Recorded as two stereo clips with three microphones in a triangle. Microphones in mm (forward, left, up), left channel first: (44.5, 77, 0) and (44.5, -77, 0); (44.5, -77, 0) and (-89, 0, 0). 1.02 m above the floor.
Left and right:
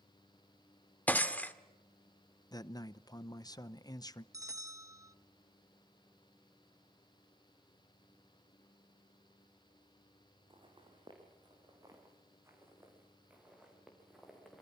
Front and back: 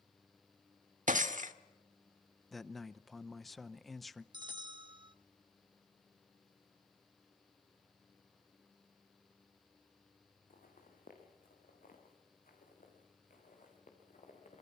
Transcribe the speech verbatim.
That night, upon my son answering,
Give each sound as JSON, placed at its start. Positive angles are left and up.
{"t": 1.1, "sound": "breaking glass", "azimuth_deg": 165, "distance_m": 1.1}
{"t": 2.5, "sound": "a man speaking", "azimuth_deg": 60, "distance_m": 0.6}
{"t": 4.3, "sound": "a bell", "azimuth_deg": -155, "distance_m": 1.2}
{"t": 10.5, "sound": "footsteps", "azimuth_deg": -40, "distance_m": 5.5}